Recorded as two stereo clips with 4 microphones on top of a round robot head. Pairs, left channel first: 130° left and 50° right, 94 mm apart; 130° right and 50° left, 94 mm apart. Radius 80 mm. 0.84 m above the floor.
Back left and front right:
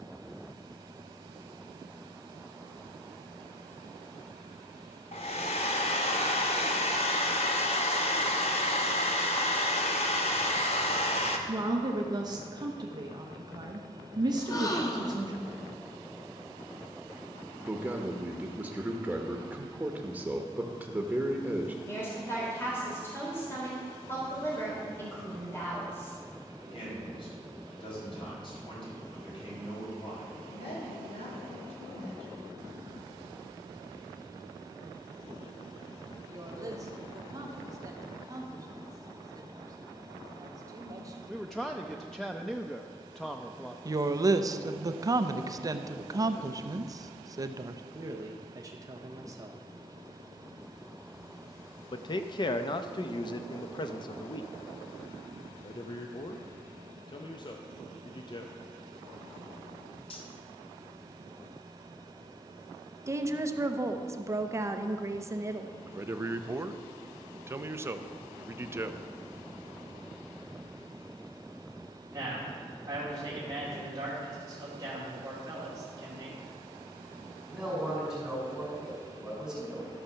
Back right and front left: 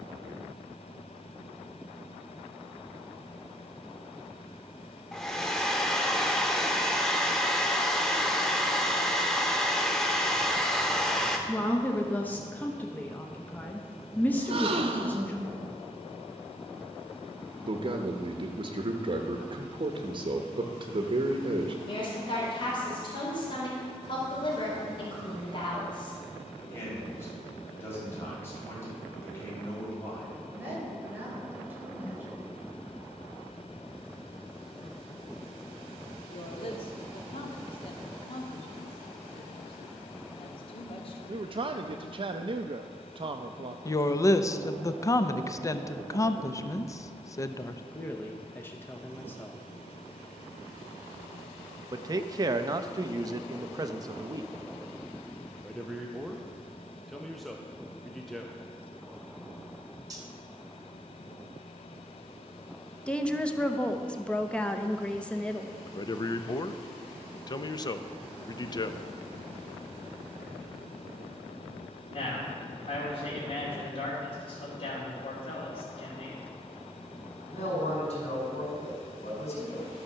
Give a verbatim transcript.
While they were thus comfortably occupied, Mister Hoopdriver was interrupted. Though gallantly did Mister Hoopdriver comport himself up to the very edge. Their synthetic capsules tone the stomach, help the liver, and clean the bowels. Again used a dozen times, twenty, but there came no reply. Then, now, your lips have not extended accomplishments. That's too much. We were trying to get to Chattanooga, Tom replied. Your list of the common extent of accomplishments, said Darcy. Clearly, I should tell him myself. But take care not to use it in the presence of the weak. Right over your board? Tell me yourself. Be detailed. Dangerous revolts broke out in Greece and Italy. Right over your board? Tell me yourself. Be detailed. Now, I will take advantage of the darkness to slow down the poor fellow's campaign. Mel wanted to know what, what was he doing.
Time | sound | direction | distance
5.1 | a hair dryer | 145° left | 0.6 m
11.5 | a woman speaking | 65° right | 1.0 m
14.4 | a gasp | 75° left | 0.9 m
17.7 | a man speaking | 25° left | 0.9 m
21.9 | a woman speaking | 165° right | 4 m
26.6 | a man speaking | 165° left | 4.5 m
30.5 | a woman speaking | 120° left | 3.5 m
36.3 | a woman speaking | 105° right | 1.7 m
41.3 | a man speaking | 45° left | 0.5 m
43.9 | a woman speaking | 85° right | 0.7 m
47.9 | a man speaking | 75° right | 0.8 m
51.9 | a man speaking | 95° left | 0.6 m
55.5 | a man speaking | 145° left | 0.8 m
60.1 | cutlery clinking | 105° left | 1.5 m
63.1 | a woman speaking | 60° right | 0.9 m
65.9 | a man speaking | 105° right | 0.7 m
72.1 | a man speaking | 115° right | 2.5 m
77.5 | a man speaking | 135° right | 5 m